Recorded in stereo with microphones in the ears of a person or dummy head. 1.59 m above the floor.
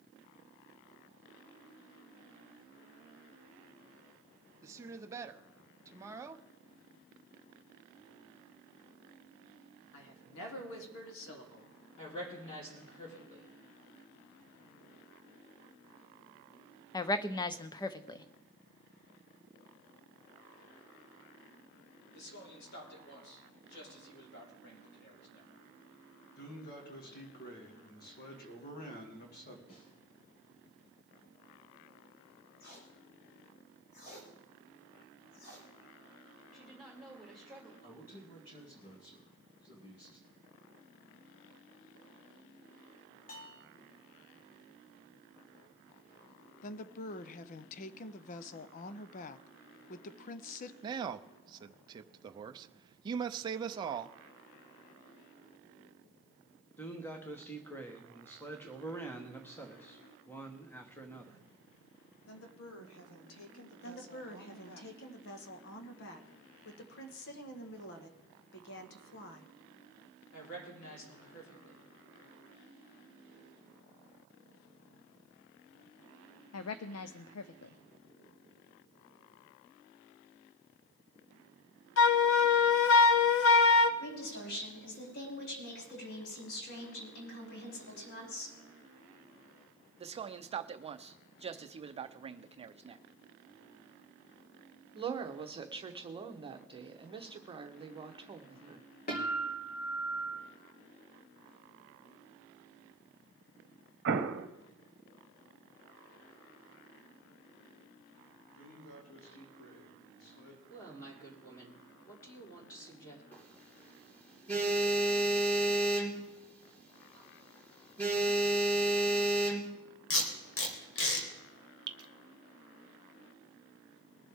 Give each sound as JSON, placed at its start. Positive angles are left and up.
{"t": 4.6, "sound": "a woman speaking", "side_deg": -15, "distance_m": 0.8}
{"t": 9.9, "sound": "a man speaking", "side_deg": 75, "distance_m": 3.0}
{"t": 12.0, "sound": "a woman speaking", "side_deg": 30, "distance_m": 4.0}
{"t": 16.9, "sound": "a woman speaking", "side_deg": 20, "distance_m": 0.6}
{"t": 22.1, "sound": "a man speaking", "side_deg": 60, "distance_m": 4.5}
{"t": 26.4, "sound": "a man speaking", "side_deg": 50, "distance_m": 2.5}
{"t": 29.7, "sound": "a snare drum", "side_deg": 65, "distance_m": 6.5}
{"t": 32.6, "sound": "tape being pulled", "side_deg": 60, "distance_m": 4.0}
{"t": 36.5, "sound": "a woman speaking", "side_deg": 0, "distance_m": 2.5}
{"t": 37.8, "sound": "a man speaking", "side_deg": 40, "distance_m": 2.5}
{"t": 43.3, "sound": "a bell", "side_deg": 45, "distance_m": 1.3}
{"t": 46.6, "sound": "a woman speaking", "side_deg": 40, "distance_m": 0.6}
{"t": 50.8, "sound": "a man speaking", "side_deg": -25, "distance_m": 0.5}
{"t": 56.8, "sound": "a man speaking", "side_deg": 15, "distance_m": 1.1}
{"t": 62.3, "sound": "a woman speaking", "side_deg": 80, "distance_m": 2.0}
{"t": 63.8, "sound": "a woman speaking", "side_deg": 65, "distance_m": 1.3}
{"t": 70.3, "sound": "a woman speaking", "side_deg": 80, "distance_m": 4.0}
{"t": 76.5, "sound": "a woman speaking", "side_deg": 75, "distance_m": 0.6}
{"t": 82.0, "sound": "a flute", "side_deg": 65, "distance_m": 0.7}
{"t": 84.0, "sound": "a woman speaking", "side_deg": 70, "distance_m": 6.0}
{"t": 90.0, "sound": "a man speaking", "side_deg": -30, "distance_m": 0.6}
{"t": 95.0, "sound": "a woman speaking", "side_deg": -25, "distance_m": 0.9}
{"t": 99.1, "sound": "a guitar", "side_deg": 50, "distance_m": 3.0}
{"t": 104.0, "sound": "an explosion", "side_deg": -60, "distance_m": 1.0}
{"t": 108.5, "sound": "a man speaking", "side_deg": 85, "distance_m": 4.5}
{"t": 110.7, "sound": "a woman speaking", "side_deg": 15, "distance_m": 4.0}
{"t": 113.3, "sound": "a phone buzzing", "side_deg": 10, "distance_m": 4.0}
{"t": 120.1, "sound": "tape being pulled", "side_deg": 65, "distance_m": 2.5}
{"t": 121.9, "sound": "dripping", "side_deg": -25, "distance_m": 0.9}